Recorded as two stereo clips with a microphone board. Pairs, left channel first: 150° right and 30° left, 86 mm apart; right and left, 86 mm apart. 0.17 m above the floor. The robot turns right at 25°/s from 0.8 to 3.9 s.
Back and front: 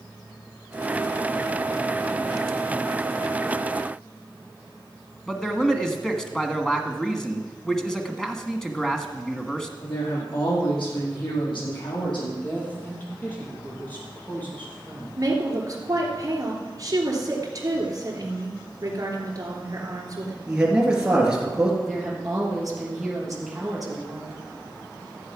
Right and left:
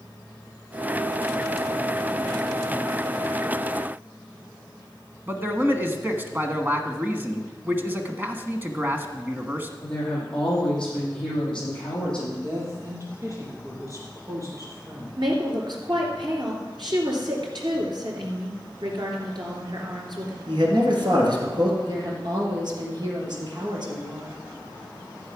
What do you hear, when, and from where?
5.3 s a man speaking: 130° left, 1.2 m
9.8 s a woman speaking: 170° right, 6.5 m
12.4 s a woman speaking: 140° left, 5 m
15.2 s a woman speaking: 75° left, 3 m
20.5 s a man speaking: 110° left, 3 m
21.8 s a woman speaking: 120° left, 4 m